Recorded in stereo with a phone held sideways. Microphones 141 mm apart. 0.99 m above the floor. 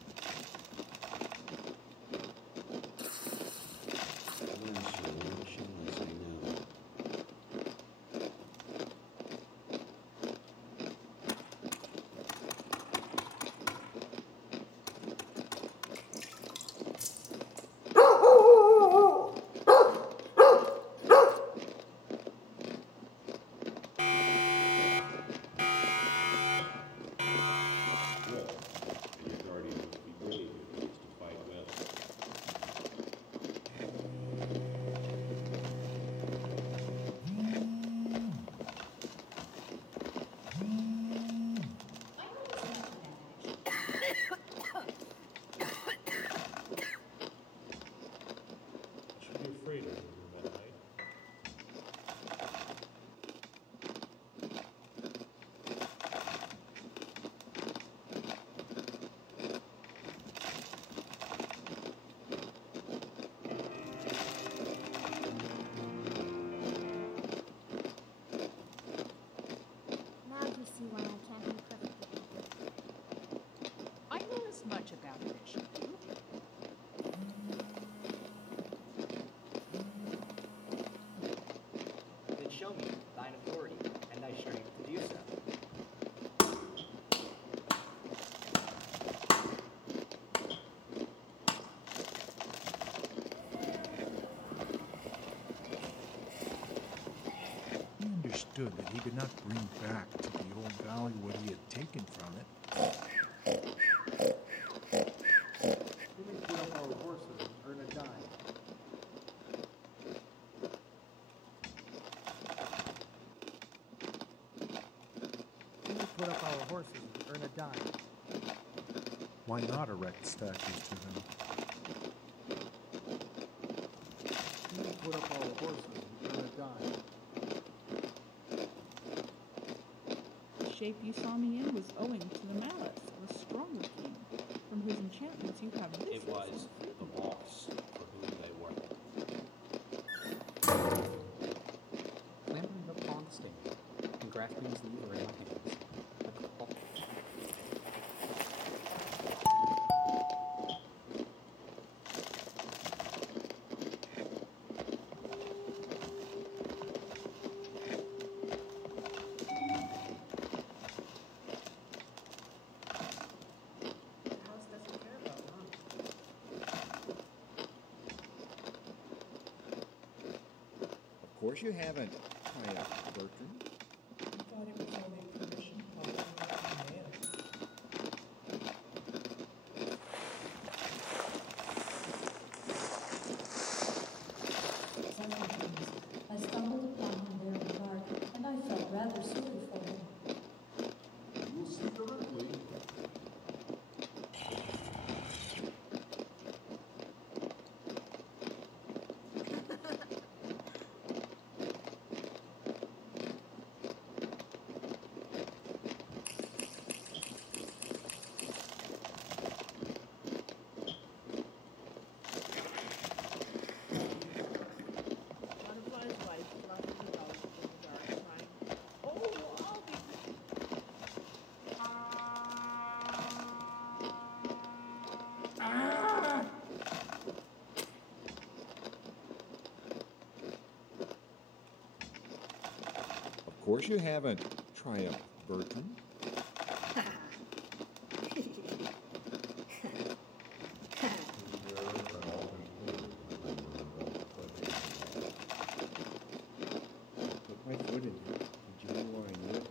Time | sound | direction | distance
3.0 | tearing paper | 35° right (ahead or behind) | 3.5 m
4.5 | a man speaking | 75° left (ahead or behind) | 3 m
11.3 | typing on a keyboard | 25° left (ahead or behind) | 1.8 m
15.9 | dripping | 5° right (ahead or behind) | 3.5 m
17.9 | a dog barking | 25° left (ahead or behind) | 0.9 m
24.0 | a siren | 65° right (ahead or behind) | 2.5 m
28.2 | a man speaking | 70° right (ahead or behind) | 2.5 m
33.7 | a microwave | 65° right (ahead or behind) | 3.5 m
37.2 | a phone buzzing | 55° right (ahead or behind) | 2 m
42.2 | a woman speaking | 60° right (ahead or behind) | 7 m
43.6 | a cough | 5° left (ahead or behind) | 0.6 m
49.1 | a man speaking | 60° left (ahead or behind) | 4.5 m
51.0 | a piano | 85° left | 2 m
63.5 | a piano | 75° right (ahead or behind) | 6 m
70.2 | a woman speaking | 30° right (ahead or behind) | 0.9 m
74.1 | a woman speaking | 5° left (ahead or behind) | 1.0 m
77.0 | a phone buzzing | 60° left (ahead or behind) | 3 m
82.4 | a man speaking | 10° left (ahead or behind) | 3 m
86.4 | a clap | 40° left (ahead or behind) | 1.1 m
93.3 | a sneeze | 85° right | 6.5 m
98.0 | a man speaking | 5° left (ahead or behind) | 0.6 m
102.7 | snoring | 75° right (ahead or behind) | 0.6 m
106.2 | a man speaking | centre (ahead or behind) | 2 m
112.8 | snoring | 40° left (ahead or behind) | 0.6 m
115.9 | a man speaking | 15° right (ahead or behind) | 0.7 m
119.5 | a man speaking | 20° left (ahead or behind) | 0.7 m
124.7 | a man speaking | 30° right (ahead or behind) | 1.4 m
130.6 | a woman speaking | 50° right (ahead or behind) | 0.9 m
136.1 | a man speaking | 50° right (ahead or behind) | 1.9 m
140.1 | a door slam | 25° left (ahead or behind) | 1.5 m
142.5 | a man speaking | 35° right (ahead or behind) | 1.3 m
146.8 | running footsteps | 60° left (ahead or behind) | 4.5 m
149.4 | a doorbell | 15° left (ahead or behind) | 0.8 m
155.2 | a flute | 50° left (ahead or behind) | 1.9 m
159.5 | an alarm | 55° left (ahead or behind) | 1.8 m
164.3 | a woman speaking | 20° right (ahead or behind) | 5 m
171.2 | a man speaking | 70° left (ahead or behind) | 0.7 m
174.3 | a woman speaking | 85° left | 4.5 m
177.2 | a buzzer | centre (ahead or behind) | 1.4 m
179.9 | footsteps | 10° right (ahead or behind) | 4.5 m
185.1 | a woman speaking | 35° left (ahead or behind) | 7.5 m
191.4 | a man speaking | 30° left (ahead or behind) | 8 m
194.3 | a whoosh | 55° left (ahead or behind) | 2 m
199.4 | laughter | 20° left (ahead or behind) | 1.0 m
206.2 | scissors | 15° right (ahead or behind) | 7 m
212.5 | a squeak | 75° right (ahead or behind) | 5.5 m
215.6 | a woman speaking | 55° left (ahead or behind) | 1.4 m
221.8 | a trumpet | 50° left (ahead or behind) | 2.5 m
225.6 | a shout | 35° left (ahead or behind) | 1.3 m
227.8 | crumpling | 55° left (ahead or behind) | 1.7 m
233.5 | a man speaking | 50° left (ahead or behind) | 0.6 m
236.9 | laughter | 75° right (ahead or behind) | 1.2 m
241.4 | a man speaking | 20° left (ahead or behind) | 5.5 m
247.3 | a man speaking | 65° left (ahead or behind) | 1.5 m